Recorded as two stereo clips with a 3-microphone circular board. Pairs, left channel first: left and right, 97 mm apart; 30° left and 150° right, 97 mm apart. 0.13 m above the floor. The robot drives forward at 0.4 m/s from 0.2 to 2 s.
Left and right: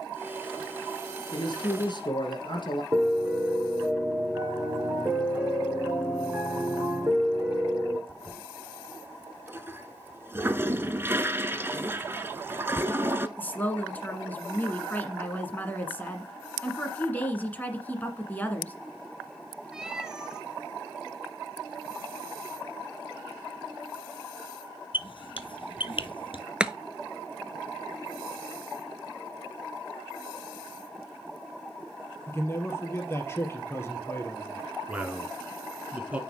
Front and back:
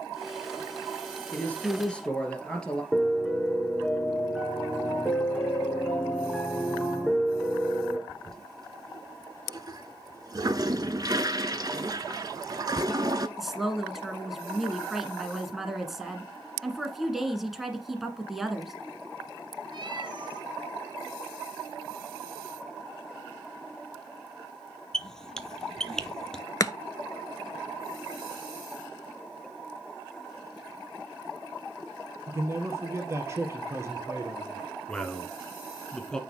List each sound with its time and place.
1.3 s a man speaking: 100° left, 2 m; by 2.8 s 110° left, 2 m
2.9 s a piano: 60° right, 1.6 m
8.1 s a toilet flushing: 145° right, 0.6 m
13.4 s a woman speaking: 125° left, 1.5 m
19.7 s a cat meowing: 170° right, 1.3 m
24.9 s a squeak: 115° left, 0.6 m
26.6 s chopping: 15° right, 0.5 m
32.3 s a man speaking: 150° left, 2.5 m
34.9 s a man speaking: 40° right, 1.4 m